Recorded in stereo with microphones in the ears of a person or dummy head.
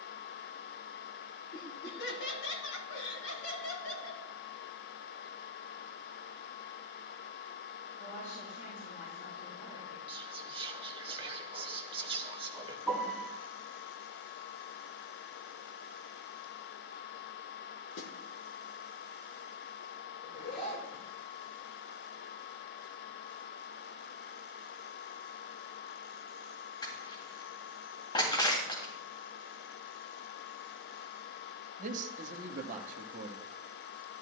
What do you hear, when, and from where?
1.5 s laughter: 40° left (ahead or behind), 1.7 m; by 4.2 s 80° left, 3.5 m
8.0 s a woman speaking: 40° left (ahead or behind), 3.5 m
10.1 s whispering: 30° right (ahead or behind), 1.0 m
12.9 s a piano: 5° right (ahead or behind), 1.7 m
18.0 s a snare drum: 65° left (ahead or behind), 1.0 m
20.2 s a zipper: 65° left (ahead or behind), 3 m
26.8 s crushing: 20° left (ahead or behind), 2.5 m
31.8 s a man speaking: 40° right (ahead or behind), 1.1 m